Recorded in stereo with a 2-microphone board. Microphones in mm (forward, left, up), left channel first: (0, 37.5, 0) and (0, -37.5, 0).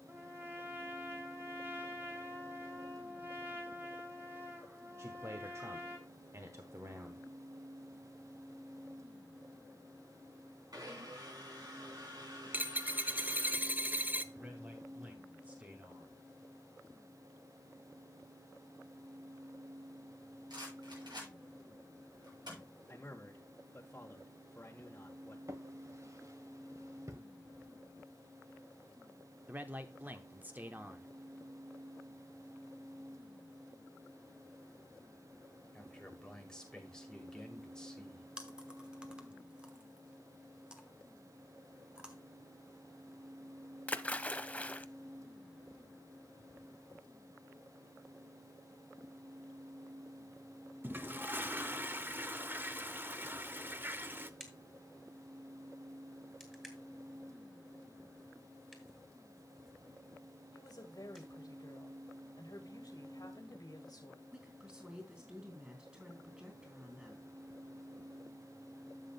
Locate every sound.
0.1 s a trumpet: 30° right (ahead or behind), 2.5 m
5.0 s a man speaking: 40° right (ahead or behind), 1.1 m
10.7 s a blender: 60° right (ahead or behind), 3.5 m
12.5 s a dropped coin: 20° right (ahead or behind), 0.6 m
14.3 s a man speaking: 15° right (ahead or behind), 5.5 m
20.5 s a rattle: 75° right (ahead or behind), 7 m
22.9 s a man speaking: 25° left (ahead or behind), 1.2 m
25.5 s a drawer: 45° right (ahead or behind), 1.3 m
29.5 s a man speaking: 25° right (ahead or behind), 0.9 m
35.7 s a man speaking: 10° left (ahead or behind), 2.5 m
38.4 s chewing: 10° right (ahead or behind), 1.1 m
43.9 s a splash: 15° left (ahead or behind), 0.5 m
50.8 s a toilet flushing: 30° right (ahead or behind), 0.7 m
54.4 s a crack: 5° right (ahead or behind), 2.5 m
60.5 s a woman speaking: 60° left (ahead or behind), 2.0 m
64.3 s a woman speaking: 20° right (ahead or behind), 4 m